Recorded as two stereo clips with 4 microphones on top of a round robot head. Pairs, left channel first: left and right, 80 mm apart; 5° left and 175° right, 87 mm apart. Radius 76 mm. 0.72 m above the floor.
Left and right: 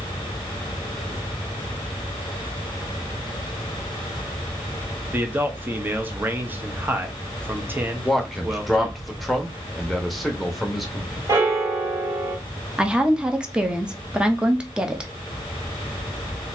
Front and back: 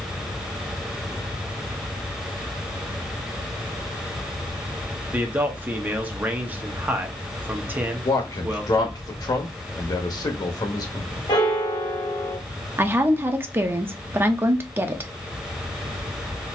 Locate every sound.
5.1 s a man speaking: 125° right, 0.9 m
8.1 s a man speaking: straight ahead, 1.4 m
11.3 s a piano: 35° right, 1.8 m
12.8 s a woman speaking: 155° right, 0.7 m